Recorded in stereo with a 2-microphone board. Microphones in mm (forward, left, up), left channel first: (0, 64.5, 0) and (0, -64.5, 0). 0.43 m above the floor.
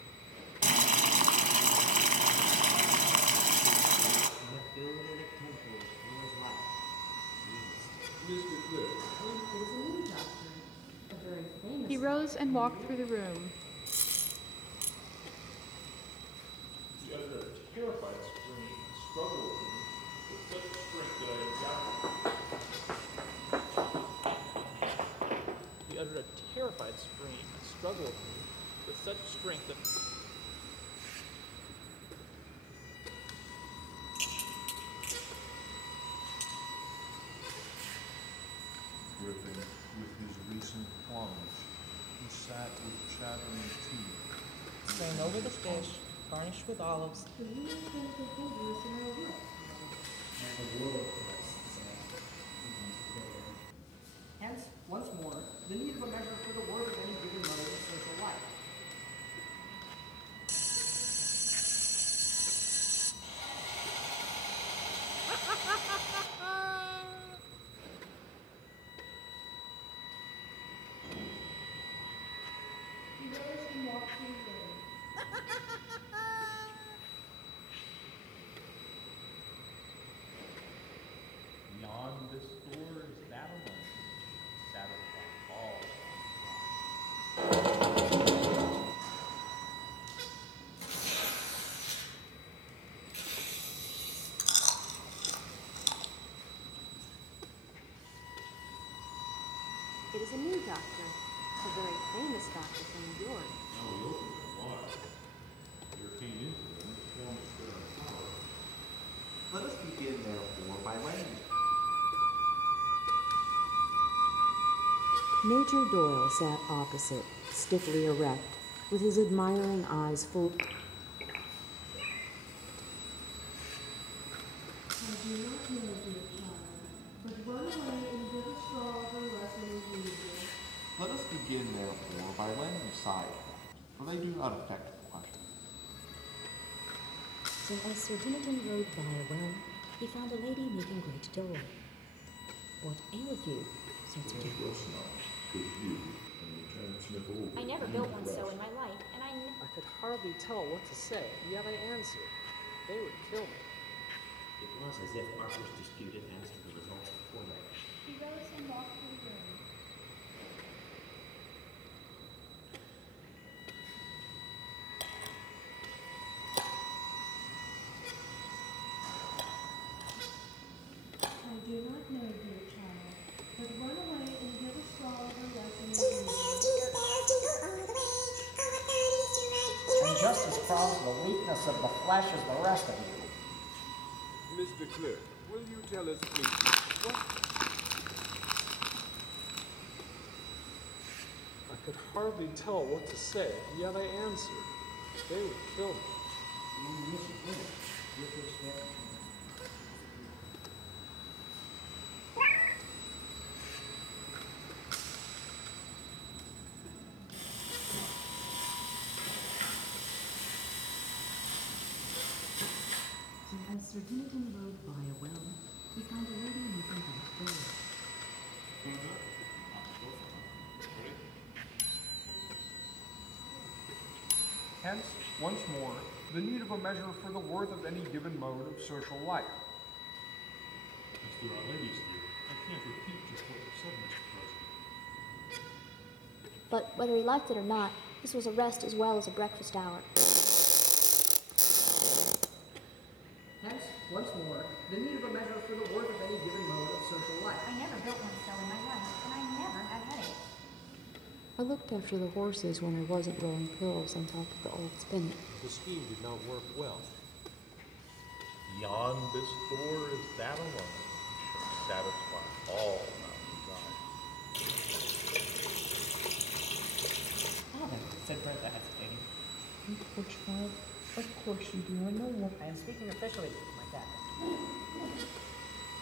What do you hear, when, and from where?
0.6 s boiling: 85° right, 1.2 m
4.4 s a man speaking: 65° left (ahead or behind), 4 m
8.0 s a man speaking: 45° right (ahead or behind), 7 m
9.5 s a woman speaking: 35° right (ahead or behind), 7 m
11.9 s a woman speaking: 5° left (ahead or behind), 0.7 m
13.9 s a dropped coin: 20° right (ahead or behind), 0.8 m
17.0 s a man speaking: 40° right (ahead or behind), 9.5 m
21.9 s running footsteps: 30° left (ahead or behind), 1.8 m; by 25.6 s 75° right (ahead or behind), 2 m
25.9 s a man speaking: 40° right (ahead or behind), 1.0 m
29.8 s a bell: 25° left (ahead or behind), 3.5 m
34.1 s a crack: 70° left (ahead or behind), 10 m
39.2 s a man speaking: 25° right (ahead or behind), 3 m
44.9 s a woman speaking: 60° right (ahead or behind), 1.4 m
47.4 s a woman speaking: 75° right (ahead or behind), 4 m
50.4 s a man speaking: 40° right (ahead or behind), 8.5 m
54.4 s a man speaking: 65° right (ahead or behind), 3.5 m
60.5 s a bell: 20° right (ahead or behind), 1.0 m
63.2 s sawing: 65° left (ahead or behind), 7 m
65.3 s laughter: 10° right (ahead or behind), 0.8 m
71.0 s a sliding door: 5° right (ahead or behind), 7.5 m
73.2 s a woman speaking: 55° left (ahead or behind), 9 m
75.2 s laughter: 30° right (ahead or behind), 1.2 m
81.7 s a man speaking: 10° left (ahead or behind), 2.5 m
87.4 s knocking: 45° right (ahead or behind), 0.6 m
90.8 s tearing paper: 55° left (ahead or behind), 7.5 m
94.4 s chewing: 65° left (ahead or behind), 1.3 m
100.1 s a woman speaking: 20° right (ahead or behind), 1.3 m
103.7 s a man speaking: 75° right (ahead or behind), 4 m
109.5 s a man speaking: 25° right (ahead or behind), 5 m
111.5 s a flute: 20° left (ahead or behind), 0.8 m
115.4 s a woman speaking: 20° left (ahead or behind), 0.8 m
120.6 s a gasp: 5° left (ahead or behind), 4 m
121.9 s a cat meowing: 55° left (ahead or behind), 2.5 m
125.0 s a woman speaking: 45° right (ahead or behind), 4.5 m
131.0 s a man speaking: 45° right (ahead or behind), 3 m
137.6 s a woman speaking: 45° left (ahead or behind), 1.4 m
144.2 s a man speaking: 20° right (ahead or behind), 7.5 m
147.6 s a woman speaking: 45° right (ahead or behind), 1.8 m
149.6 s a man speaking: 30° left (ahead or behind), 0.9 m
154.6 s a man speaking: 60° left (ahead or behind), 5 m
158.1 s a woman speaking: 65° right (ahead or behind), 3.5 m
165.0 s a camera shutter: 75° right (ahead or behind), 2.5 m
171.4 s a woman speaking: 70° left (ahead or behind), 2.5 m
175.9 s singing: 20° left (ahead or behind), 2.5 m
180.0 s a man speaking: 30° right (ahead or behind), 3.5 m
184.3 s a man speaking: 15° left (ahead or behind), 1.2 m
186.2 s crumpling: 10° left (ahead or behind), 1.0 m
191.7 s a man speaking: 35° left (ahead or behind), 1.4 m
196.8 s a man speaking: 15° right (ahead or behind), 5 m
202.4 s a cat meowing: 65° left (ahead or behind), 0.5 m
207.3 s frying: 65° right (ahead or behind), 4 m
213.5 s a woman speaking: 10° left (ahead or behind), 4 m
218.8 s a bicycle bell: 75° right (ahead or behind), 2.5 m
224.8 s a man speaking: 10° left (ahead or behind), 2.5 m
231.2 s a man speaking: 45° right (ahead or behind), 3 m
236.7 s a woman speaking: 35° left (ahead or behind), 0.8 m
240.2 s crushing: 30° right (ahead or behind), 0.5 m
243.6 s a man speaking: 35° left (ahead or behind), 5.5 m
247.7 s a woman speaking: 10° right (ahead or behind), 3.5 m
251.6 s a woman speaking: 35° left (ahead or behind), 1.0 m
255.5 s a man speaking: 30° right (ahead or behind), 1.5 m
258.7 s a man speaking: 10° left (ahead or behind), 2.0 m
264.5 s a running tap: 55° left (ahead or behind), 0.8 m
267.7 s a woman speaking: 65° left (ahead or behind), 2.5 m
269.9 s a woman speaking: 5° left (ahead or behind), 1.6 m
272.6 s a man speaking: 20° right (ahead or behind), 2 m
274.4 s a whoosh: 60° right (ahead or behind), 3.5 m